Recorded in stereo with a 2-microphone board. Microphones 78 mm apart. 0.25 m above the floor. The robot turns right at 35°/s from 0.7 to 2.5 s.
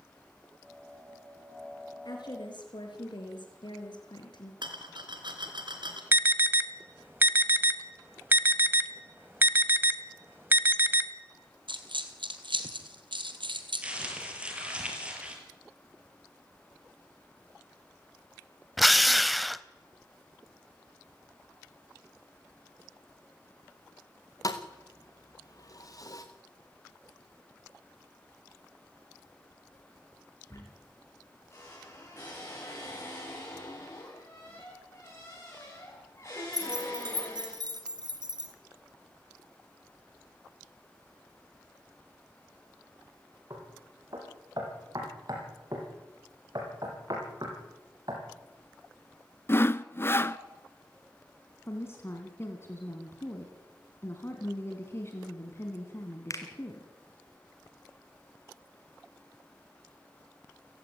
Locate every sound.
2.0 s a woman speaking: 60° left (ahead or behind), 4.5 m; by 4.5 s 70° left (ahead or behind), 4.5 m
4.6 s a rattle: 65° right (ahead or behind), 3.5 m
6.1 s an alarm: 25° right (ahead or behind), 1.2 m
11.7 s a dropped coin: 85° right, 2 m
13.8 s crumpling: 15° right (ahead or behind), 5.5 m
18.8 s a drill: centre (ahead or behind), 0.6 m
24.4 s a thud: 45° left (ahead or behind), 3 m
30.5 s a squeak: 35° left (ahead or behind), 9 m
36.5 s keys jangling: 60° right (ahead or behind), 3 m
43.5 s knocking: 50° right (ahead or behind), 6 m
49.5 s sawing: 30° left (ahead or behind), 0.7 m
51.7 s a woman speaking: 30° left (ahead or behind), 2.5 m
56.3 s a finger snap: 40° left (ahead or behind), 3 m